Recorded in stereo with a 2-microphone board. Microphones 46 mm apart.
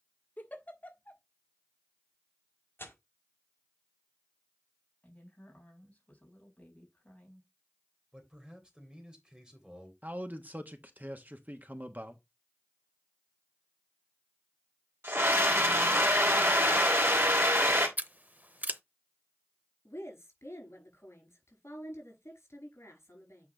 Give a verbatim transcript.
And in her arms was a little baby crying. But perhaps the meanest case of all. How did such a catastrophe come about? Whiz, spin, went the coins, to fall into the thick stubby grass on the bank.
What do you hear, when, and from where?
0.4 s a giggle: 40° left (ahead or behind), 1.5 m
2.8 s tearing paper: 55° left (ahead or behind), 5 m
5.0 s a woman speaking: 35° left (ahead or behind), 4.5 m
8.1 s a man speaking: 15° right (ahead or behind), 3 m
10.0 s a man speaking: 40° right (ahead or behind), 1.2 m
15.0 s a scream: 60° right (ahead or behind), 1.6 m
18.0 s scissors: 35° right (ahead or behind), 0.6 m
19.9 s a woman speaking: 75° left (ahead or behind), 5.5 m